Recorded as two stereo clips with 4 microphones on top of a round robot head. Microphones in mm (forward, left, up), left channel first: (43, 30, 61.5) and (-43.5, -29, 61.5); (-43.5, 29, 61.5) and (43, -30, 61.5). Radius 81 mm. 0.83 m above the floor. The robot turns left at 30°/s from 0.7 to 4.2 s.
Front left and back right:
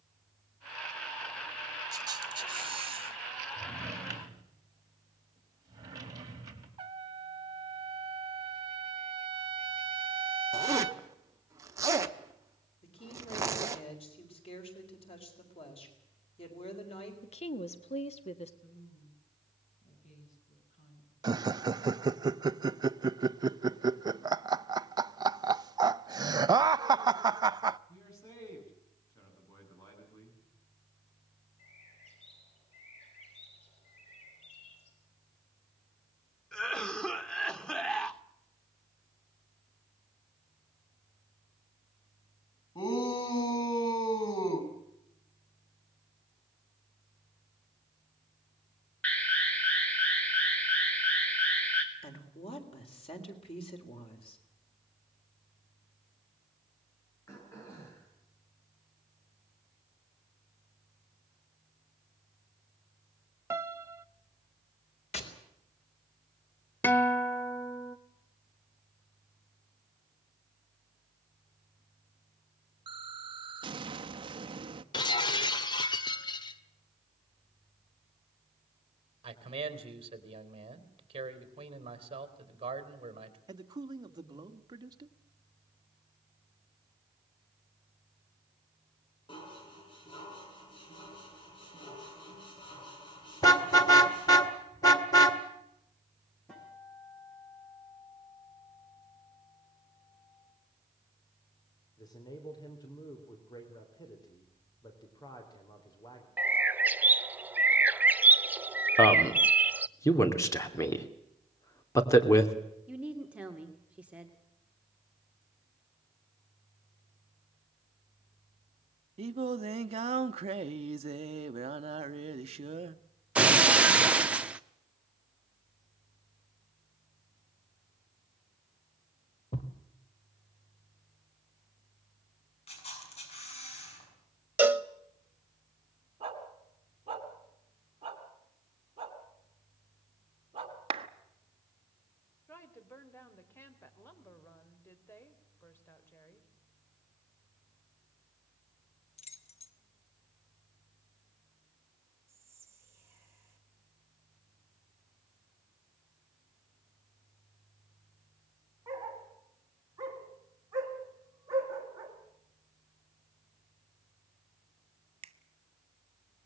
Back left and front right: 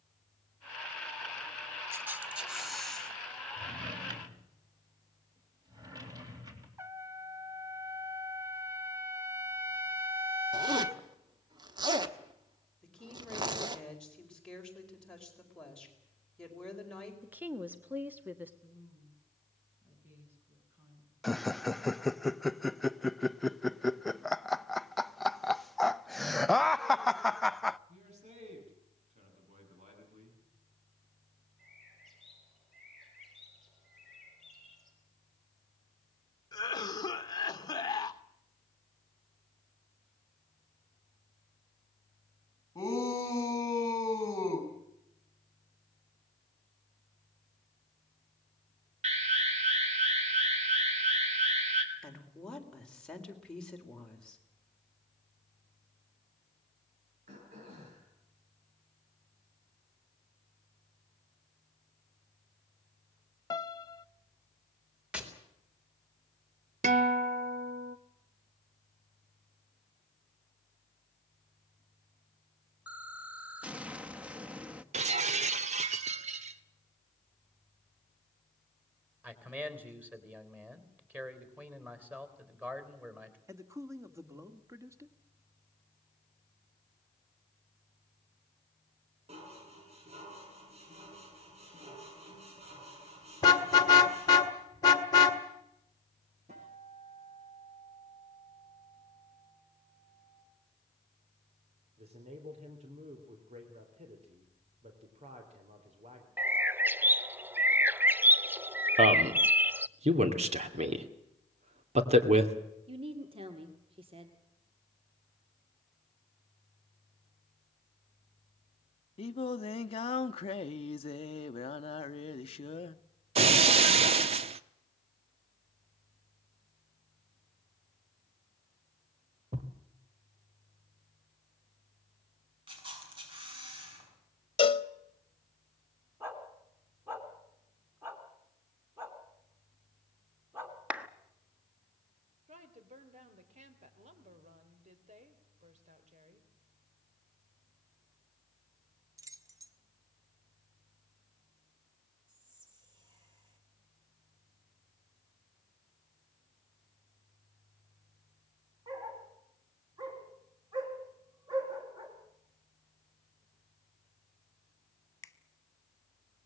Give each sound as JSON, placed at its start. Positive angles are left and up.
{"t": 1.9, "sound": "a camera shutter", "azimuth_deg": -95, "distance_m": 1.2}
{"t": 3.6, "sound": "a drawer", "azimuth_deg": -70, "distance_m": 3.0}
{"t": 6.8, "sound": "a trumpet", "azimuth_deg": -100, "distance_m": 0.5}
{"t": 10.5, "sound": "a zipper", "azimuth_deg": -85, "distance_m": 1.2}
{"t": 12.8, "sound": "a woman speaking", "azimuth_deg": 65, "distance_m": 5.0}
{"t": 17.2, "sound": "a woman speaking", "azimuth_deg": 40, "distance_m": 1.5}
{"t": 18.6, "sound": "a woman speaking", "azimuth_deg": 35, "distance_m": 8.5}
{"t": 21.2, "sound": "laughter", "azimuth_deg": -125, "distance_m": 0.6}
{"t": 27.9, "sound": "a man speaking", "azimuth_deg": -30, "distance_m": 10.0}
{"t": 31.6, "sound": "a bird", "azimuth_deg": 60, "distance_m": 6.5}
{"t": 36.5, "sound": "a cough", "azimuth_deg": 115, "distance_m": 1.4}
{"t": 42.8, "sound": "a shout", "azimuth_deg": 85, "distance_m": 5.0}
{"t": 49.0, "sound": "an alarm", "azimuth_deg": -40, "distance_m": 4.0}
{"t": 52.0, "sound": "a woman speaking", "azimuth_deg": 65, "distance_m": 4.0}
{"t": 57.3, "sound": "throat clearing", "azimuth_deg": -30, "distance_m": 10.0}
{"t": 63.5, "sound": "a piano", "azimuth_deg": 170, "distance_m": 0.8}
{"t": 65.1, "sound": "tapping", "azimuth_deg": 45, "distance_m": 4.0}
{"t": 66.8, "sound": "a guitar", "azimuth_deg": -40, "distance_m": 0.9}
{"t": 72.9, "sound": "an explosion", "azimuth_deg": -110, "distance_m": 1.2}
{"t": 74.9, "sound": "breaking glass", "azimuth_deg": -15, "distance_m": 1.3}
{"t": 79.2, "sound": "a man speaking", "azimuth_deg": -105, "distance_m": 3.5}
{"t": 83.5, "sound": "a man speaking", "azimuth_deg": -95, "distance_m": 2.0}
{"t": 89.3, "sound": "dishes clattering", "azimuth_deg": -10, "distance_m": 7.0}
{"t": 93.4, "sound": "a car horn", "azimuth_deg": 90, "distance_m": 2.0}
{"t": 96.5, "sound": "a guitar", "azimuth_deg": -50, "distance_m": 9.0}
{"t": 102.0, "sound": "a man speaking", "azimuth_deg": -20, "distance_m": 3.5}
{"t": 106.4, "sound": "a bird", "azimuth_deg": -90, "distance_m": 0.8}
{"t": 109.0, "sound": "a man speaking", "azimuth_deg": -30, "distance_m": 2.5}
{"t": 112.9, "sound": "a woman speaking", "azimuth_deg": -70, "distance_m": 2.0}
{"t": 119.2, "sound": "singing", "azimuth_deg": -175, "distance_m": 0.6}
{"t": 123.3, "sound": "breaking glass", "azimuth_deg": -65, "distance_m": 0.5}
{"t": 129.5, "sound": "a thud", "azimuth_deg": 0, "distance_m": 1.5}
{"t": 132.7, "sound": "a camera shutter", "azimuth_deg": 10, "distance_m": 7.0}
{"t": 134.6, "sound": "a cowbell", "azimuth_deg": 145, "distance_m": 1.2}
{"t": 136.2, "sound": "a dog barking", "azimuth_deg": -105, "distance_m": 3.0}
{"t": 140.9, "sound": "a clap", "azimuth_deg": -110, "distance_m": 1.3}
{"t": 142.5, "sound": "a woman speaking", "azimuth_deg": -35, "distance_m": 3.0}
{"t": 149.2, "sound": "keys jangling", "azimuth_deg": 25, "distance_m": 1.3}
{"t": 152.3, "sound": "whispering", "azimuth_deg": -80, "distance_m": 4.0}
{"t": 158.9, "sound": "a dog barking", "azimuth_deg": -85, "distance_m": 4.0}
{"t": 165.2, "sound": "a finger snap", "azimuth_deg": -150, "distance_m": 1.4}